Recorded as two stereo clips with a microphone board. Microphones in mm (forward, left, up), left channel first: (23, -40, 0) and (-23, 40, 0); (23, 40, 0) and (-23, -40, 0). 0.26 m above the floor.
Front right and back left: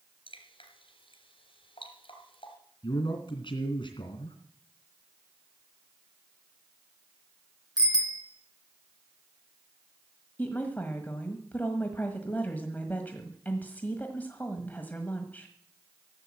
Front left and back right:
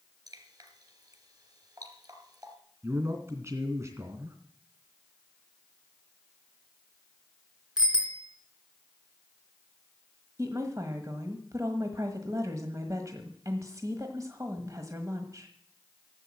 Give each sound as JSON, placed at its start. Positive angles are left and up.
{"t": 0.3, "sound": "dripping", "azimuth_deg": -75, "distance_m": 2.5}
{"t": 2.8, "sound": "a man speaking", "azimuth_deg": -65, "distance_m": 2.5}
{"t": 7.8, "sound": "a bicycle bell", "azimuth_deg": 160, "distance_m": 2.0}
{"t": 10.4, "sound": "a woman speaking", "azimuth_deg": -115, "distance_m": 1.4}